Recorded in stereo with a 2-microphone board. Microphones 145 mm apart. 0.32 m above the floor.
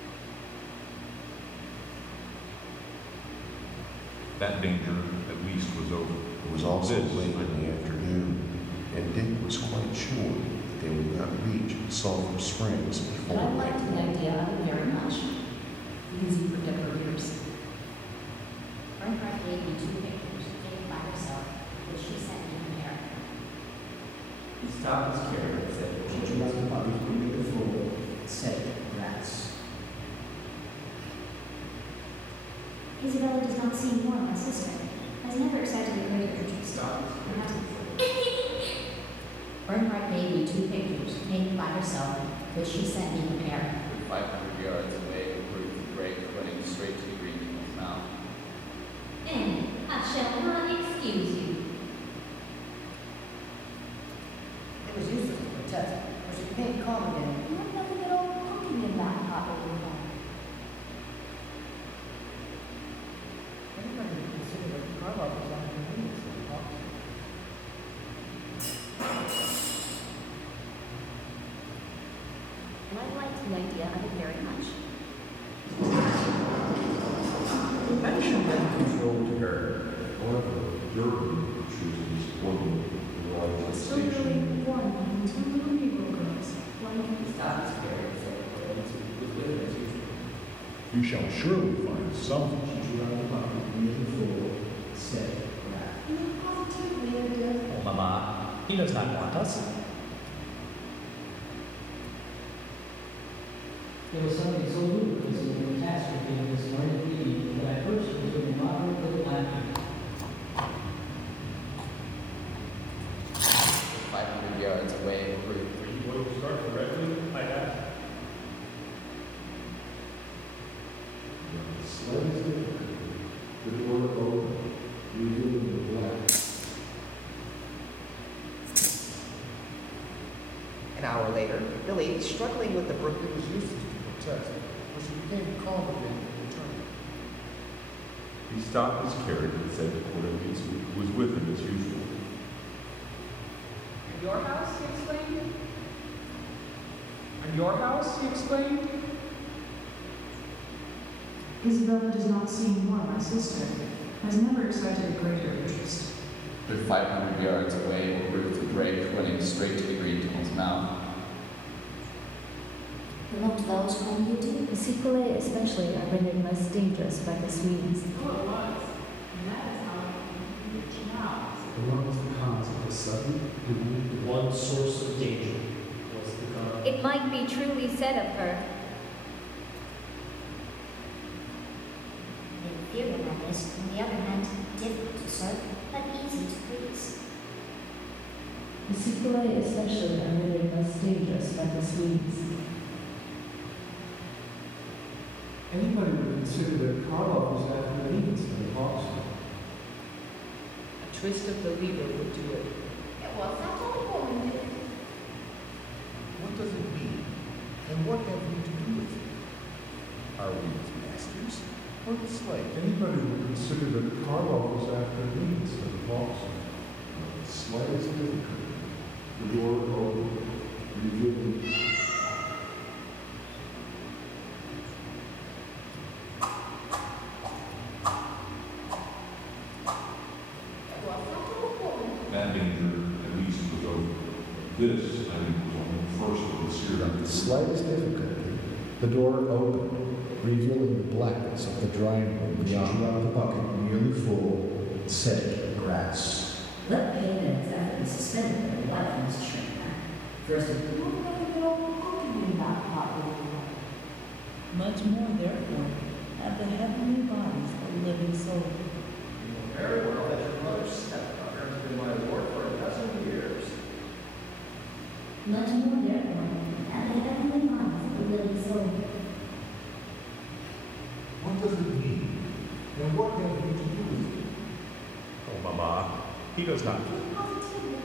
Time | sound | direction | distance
4.4 | a man speaking | 10° left (ahead or behind) | 0.8 m
6.5 | a man speaking | centre (ahead or behind) | 1.2 m
13.3 | a woman speaking | 35° left (ahead or behind) | 1.6 m
19.0 | a woman speaking | 10° left (ahead or behind) | 1.8 m
24.6 | a man speaking | 55° right (ahead or behind) | 3 m
26.1 | a man speaking | 20° right (ahead or behind) | 1.9 m
33.0 | a woman speaking | 40° right (ahead or behind) | 2.5 m
36.5 | a man speaking | 55° right (ahead or behind) | 3.5 m
38.0 | a giggle | 40° left (ahead or behind) | 1.9 m
39.7 | a woman speaking | centre (ahead or behind) | 1.8 m
43.9 | a man speaking | 15° right (ahead or behind) | 1.7 m
49.2 | a woman speaking | 35° right (ahead or behind) | 1.8 m
54.9 | a man speaking | 20° left (ahead or behind) | 2 m
57.5 | a woman speaking | 30° left (ahead or behind) | 1.5 m
63.8 | a man speaking | 10° right (ahead or behind) | 1.1 m
68.6 | a clunk | 45° left (ahead or behind) | 3 m
72.9 | a woman speaking | 15° right (ahead or behind) | 1.0 m
75.7 | a sliding door | 60° right (ahead or behind) | 3.5 m
77.9 | a man speaking | 10° left (ahead or behind) | 1.8 m
80.2 | a man speaking | 60° right (ahead or behind) | 3 m
83.6 | a woman speaking | centre (ahead or behind) | 3 m
87.2 | a man speaking | 45° right (ahead or behind) | 3 m
90.9 | a man speaking | centre (ahead or behind) | 1.4 m
92.6 | a man speaking | 25° right (ahead or behind) | 2.5 m
96.1 | a woman speaking | 65° right (ahead or behind) | 3.5 m
97.7 | a man speaking | 30° right (ahead or behind) | 1.2 m
104.1 | a man speaking | 65° left (ahead or behind) | 2 m
109.8 | tearing paper | 30° left (ahead or behind) | 0.5 m
113.9 | a man speaking | 30° left (ahead or behind) | 1.0 m
115.8 | a man speaking | 15° left (ahead or behind) | 1.7 m
121.4 | a man speaking | 40° right (ahead or behind) | 3 m
126.3 | crumpling | 15° right (ahead or behind) | 0.8 m
131.0 | a man speaking | 5° right (ahead or behind) | 0.9 m
133.2 | a man speaking | 30° right (ahead or behind) | 1.1 m
138.5 | a man speaking | 10° right (ahead or behind) | 1.3 m
144.1 | a woman speaking | 10° right (ahead or behind) | 1.2 m
147.4 | a woman speaking | 30° right (ahead or behind) | 1.4 m
151.6 | a woman speaking | 25° right (ahead or behind) | 2.5 m
156.7 | a man speaking | 30° left (ahead or behind) | 1.6 m
163.3 | a woman speaking | 30° left (ahead or behind) | 2.0 m
164.7 | a woman speaking | 20° right (ahead or behind) | 0.9 m
168.1 | a woman speaking | 25° right (ahead or behind) | 3 m
171.8 | a man speaking | 65° right (ahead or behind) | 2.5 m
174.1 | a man speaking | 15° right (ahead or behind) | 2.5 m
176.8 | a woman speaking | centre (ahead or behind) | 1.0 m
182.6 | a woman speaking | 10° left (ahead or behind) | 1.8 m
188.9 | a woman speaking | 40° left (ahead or behind) | 1.3 m
195.7 | a man speaking | 55° right (ahead or behind) | 2 m
201.0 | a woman speaking | 10° right (ahead or behind) | 1.1 m
203.2 | a woman speaking | 10° right (ahead or behind) | 2.0 m
206.4 | a man speaking | centre (ahead or behind) | 1.1 m
212.8 | a man speaking | 30° right (ahead or behind) | 1.2 m
217.1 | a man speaking | 25° right (ahead or behind) | 1.9 m
221.6 | a cat meowing | 75° left (ahead or behind) | 2 m
226.4 | a whoosh | 35° right (ahead or behind) | 0.8 m
230.9 | a woman speaking | 30° left (ahead or behind) | 1.4 m
232.3 | a man speaking | 55° right (ahead or behind) | 2.5 m
236.9 | a man speaking | 40° right (ahead or behind) | 1.1 m
242.7 | a man speaking | 35° right (ahead or behind) | 1.7 m
246.8 | a man speaking | 70° right (ahead or behind) | 3.5 m
250.9 | a woman speaking | 35° left (ahead or behind) | 3 m
254.7 | a woman speaking | 45° right (ahead or behind) | 1.2 m
259.4 | a man speaking | 15° right (ahead or behind) | 1.8 m
265.4 | a woman speaking | 65° right (ahead or behind) | 3.5 m
271.4 | a man speaking | 20° left (ahead or behind) | 2.5 m
275.5 | a man speaking | 20° right (ahead or behind) | 0.9 m
277.0 | a woman speaking | 15° right (ahead or behind) | 2.5 m